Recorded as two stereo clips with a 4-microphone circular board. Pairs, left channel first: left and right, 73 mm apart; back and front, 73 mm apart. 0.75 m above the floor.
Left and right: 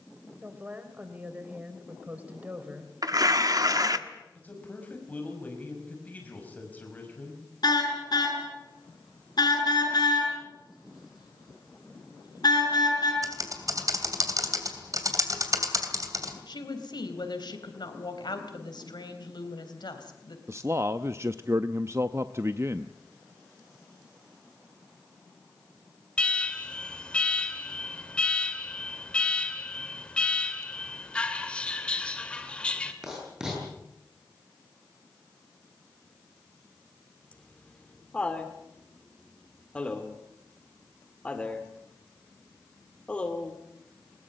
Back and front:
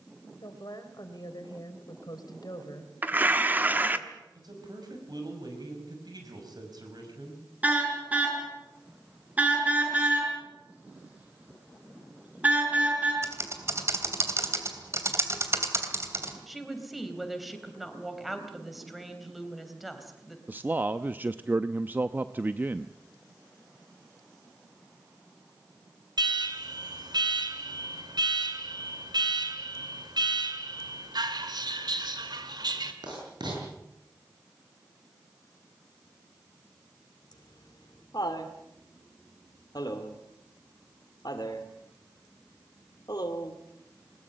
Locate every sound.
0.4 s a woman speaking: 155° right, 3.5 m
3.0 s tearing paper: 65° right, 1.1 m
4.3 s a man speaking: 20° left, 6 m
7.6 s a car horn: 70° left, 6 m
13.2 s typing on a keyboard: 50° right, 2.5 m
16.5 s a woman speaking: 90° left, 3 m
20.5 s a man speaking: 55° right, 0.6 m
26.2 s an alarm: 15° left, 2 m
33.0 s writing: 10° right, 8.5 m
37.3 s laughter: 165° left, 2.0 m